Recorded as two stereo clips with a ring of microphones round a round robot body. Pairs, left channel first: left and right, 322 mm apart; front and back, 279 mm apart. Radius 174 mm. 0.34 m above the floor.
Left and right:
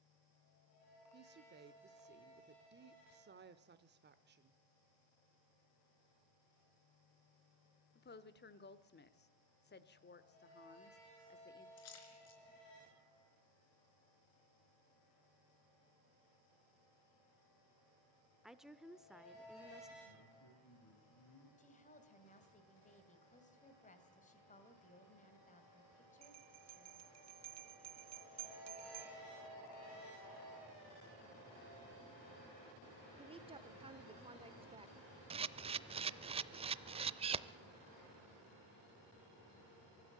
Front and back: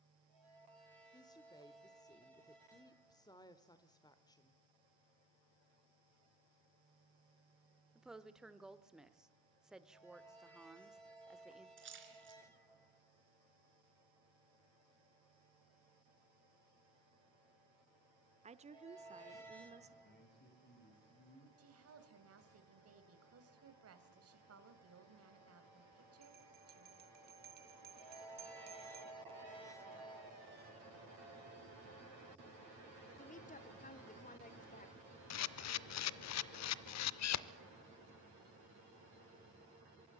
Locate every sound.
1.1 s a woman speaking: 65° right, 0.9 m
8.0 s a woman speaking: 95° left, 1.2 m
11.8 s a splash: 135° left, 4 m
18.4 s a woman speaking: 175° right, 0.8 m
20.0 s a man speaking: 55° left, 4 m
21.6 s a woman speaking: 155° left, 2.5 m
26.2 s a bell: 125° right, 1.1 m
33.2 s a woman speaking: 30° right, 1.4 m
35.3 s a camera shutter: 20° right, 0.6 m